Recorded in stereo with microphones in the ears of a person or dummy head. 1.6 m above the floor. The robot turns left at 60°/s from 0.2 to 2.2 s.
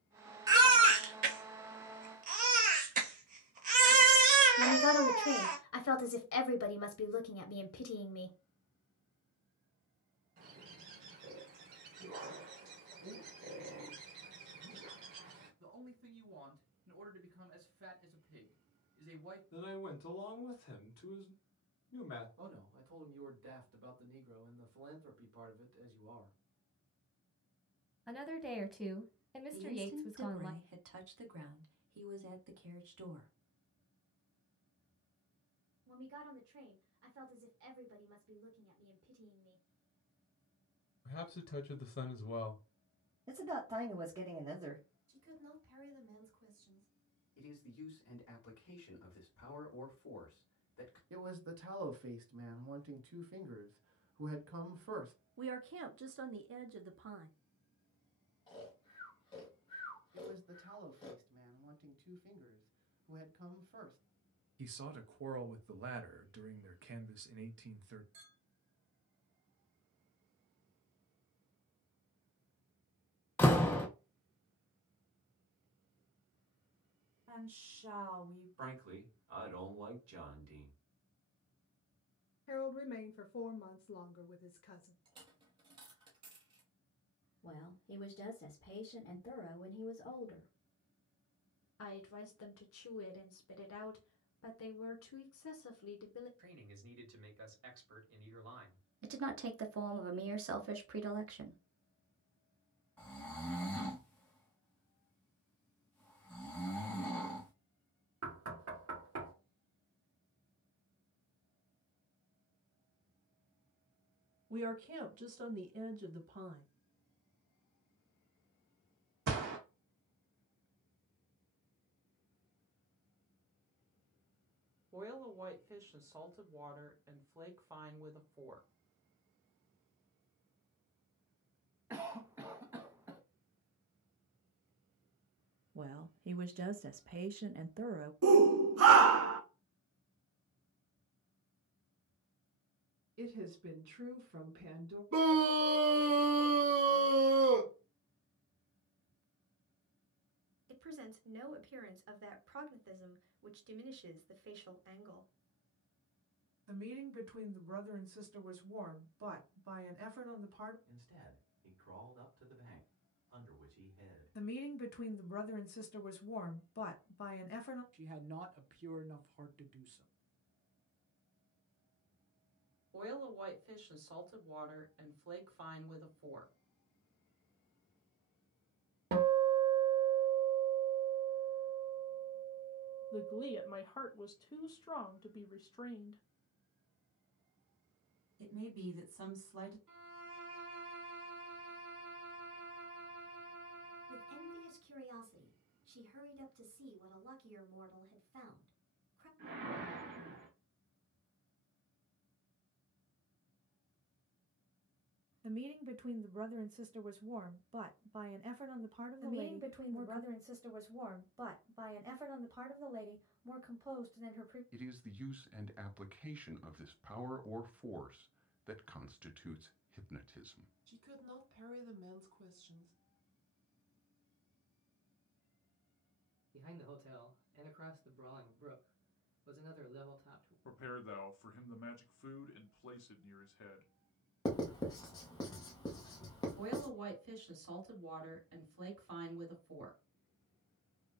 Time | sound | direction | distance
0.5 | a baby crying | 20° right | 0.8 m
4.6 | a woman speaking | 75° left (ahead or behind) | 0.9 m
10.4 | a bird | 50° right (ahead or behind) | 2 m
15.6 | a man speaking | 65° right (ahead or behind) | 2 m
19.5 | a man speaking | 50° left (ahead or behind) | 1.7 m
22.4 | a man speaking | 65° right (ahead or behind) | 1.7 m
28.1 | a woman speaking | centre (ahead or behind) | 0.8 m
29.5 | a woman speaking | 70° right (ahead or behind) | 1.3 m
35.9 | a woman speaking | 60° right (ahead or behind) | 1.0 m
41.0 | a man speaking | 50° left (ahead or behind) | 0.7 m
43.3 | a woman speaking | 20° right (ahead or behind) | 0.8 m
45.1 | a woman speaking | 80° right | 2.5 m
47.4 | a man speaking | 80° left | 1.5 m
51.1 | a man speaking | 65° right (ahead or behind) | 1.1 m
55.4 | a woman speaking | 60° right (ahead or behind) | 0.6 m
58.5 | snoring | 25° left (ahead or behind) | 0.9 m
60.1 | a man speaking | 45° right (ahead or behind) | 1.1 m
64.6 | a man speaking | 55° right (ahead or behind) | 0.8 m
68.1 | a clink | 70° right (ahead or behind) | 2.5 m
73.4 | a door slam | 10° left (ahead or behind) | 0.5 m
77.3 | a woman speaking | 35° right (ahead or behind) | 0.8 m
78.6 | a man speaking | 75° right (ahead or behind) | 2 m
82.5 | a woman speaking | 55° left (ahead or behind) | 0.6 m
85.0 | a dropped coin | 20° right (ahead or behind) | 1.0 m
87.4 | a woman speaking | 40° left (ahead or behind) | 1.4 m
91.8 | a woman speaking | 75° left (ahead or behind) | 0.9 m
96.4 | a man speaking | 70° right (ahead or behind) | 2 m
99.0 | a woman speaking | 70° right (ahead or behind) | 0.8 m
103.0 | snoring | 5° left (ahead or behind) | 0.8 m
108.2 | knocking | 75° right (ahead or behind) | 2.0 m
114.5 | a woman speaking | 40° right (ahead or behind) | 1.2 m
119.3 | a gunshot | 60° right (ahead or behind) | 1.0 m
124.9 | a woman speaking | 15° right (ahead or behind) | 0.9 m
131.9 | a cough | 10° right (ahead or behind) | 0.6 m
135.8 | a woman speaking | 45° right (ahead or behind) | 0.5 m
138.2 | a shout | 75° right (ahead or behind) | 0.7 m
143.2 | a woman speaking | 60° right (ahead or behind) | 2.0 m
145.1 | a scream | 65° right (ahead or behind) | 2.5 m
150.7 | a woman speaking | 60° right (ahead or behind) | 1.0 m
156.7 | a woman speaking | 75° right (ahead or behind) | 1.5 m
160.9 | a man speaking | 80° right | 2 m
164.3 | a woman speaking | 50° left (ahead or behind) | 1.0 m
167.9 | a man speaking | 40° right (ahead or behind) | 0.7 m
172.9 | a woman speaking | 80° right | 1.9 m
179.1 | a guitar | 50° right (ahead or behind) | 0.9 m
183.1 | a woman speaking | 20° left (ahead or behind) | 0.6 m
188.4 | a woman speaking | 75° right (ahead or behind) | 2 m
189.9 | a violin | 65° right (ahead or behind) | 3 m
194.1 | a woman speaking | 65° right (ahead or behind) | 2.5 m
199.4 | a whoosh | 60° right (ahead or behind) | 2 m
205.4 | a woman speaking | 25° right (ahead or behind) | 0.6 m
209.2 | a woman speaking | 15° right (ahead or behind) | 1.0 m
214.7 | a man speaking | 5° right (ahead or behind) | 0.6 m
220.9 | a woman speaking | 60° right (ahead or behind) | 1.9 m
226.5 | a man speaking | 55° right (ahead or behind) | 1.7 m
230.7 | a man speaking | 60° left (ahead or behind) | 0.9 m
234.4 | writing | 20° left (ahead or behind) | 0.8 m
236.6 | a woman speaking | 85° right | 3 m